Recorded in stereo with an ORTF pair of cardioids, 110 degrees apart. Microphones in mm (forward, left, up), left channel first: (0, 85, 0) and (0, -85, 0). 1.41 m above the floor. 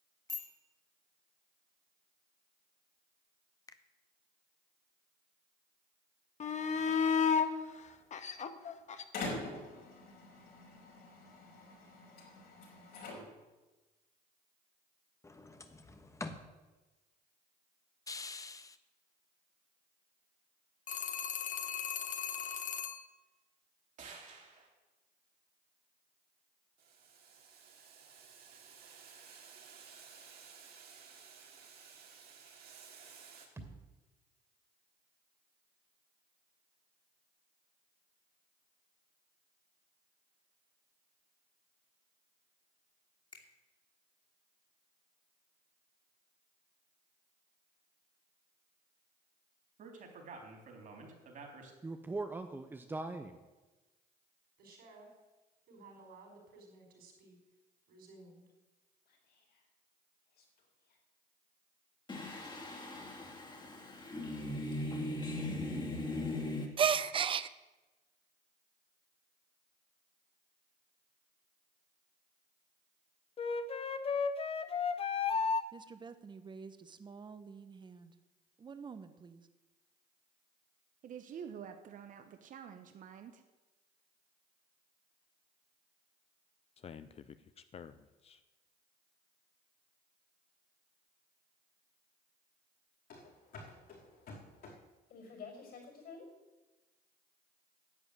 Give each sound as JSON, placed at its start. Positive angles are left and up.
{"t": 0.3, "sound": "a bicycle bell", "azimuth_deg": 20, "distance_m": 2.5}
{"t": 3.7, "sound": "a finger snap", "azimuth_deg": 20, "distance_m": 0.9}
{"t": 6.4, "sound": "a shout", "azimuth_deg": 45, "distance_m": 1.5}
{"t": 9.1, "sound": "a door slam", "azimuth_deg": 70, "distance_m": 5.0}
{"t": 15.2, "sound": "a sliding door", "azimuth_deg": 20, "distance_m": 1.2}
{"t": 18.1, "sound": "a hiss", "azimuth_deg": 20, "distance_m": 0.7}
{"t": 20.9, "sound": "a phone ringing", "azimuth_deg": 50, "distance_m": 1.0}
{"t": 24.0, "sound": "a gunshot", "azimuth_deg": -50, "distance_m": 3.0}
{"t": 26.8, "sound": "boiling", "azimuth_deg": -65, "distance_m": 3.0}
{"t": 33.6, "sound": "a thud", "azimuth_deg": -15, "distance_m": 2.5}
{"t": 43.3, "sound": "a finger snap", "azimuth_deg": 30, "distance_m": 3.0}
{"t": 49.8, "sound": "a man speaking", "azimuth_deg": -50, "distance_m": 3.5}
{"t": 51.8, "sound": "a man speaking", "azimuth_deg": -15, "distance_m": 0.8}
{"t": 54.6, "sound": "a woman speaking", "azimuth_deg": -65, "distance_m": 5.0}
{"t": 59.0, "sound": "whispering", "azimuth_deg": 70, "distance_m": 4.5}
{"t": 62.1, "sound": "singing", "azimuth_deg": 25, "distance_m": 2.5}
{"t": 66.8, "sound": "a gasp", "azimuth_deg": -30, "distance_m": 0.6}
{"t": 73.4, "sound": "a flute", "azimuth_deg": 35, "distance_m": 0.8}
{"t": 75.7, "sound": "a woman speaking", "azimuth_deg": -25, "distance_m": 1.1}
{"t": 81.0, "sound": "a woman speaking", "azimuth_deg": -50, "distance_m": 1.0}
{"t": 86.8, "sound": "a man speaking", "azimuth_deg": 35, "distance_m": 0.5}
{"t": 93.1, "sound": "running footsteps", "azimuth_deg": 65, "distance_m": 5.0}
{"t": 95.1, "sound": "a woman speaking", "azimuth_deg": 65, "distance_m": 6.0}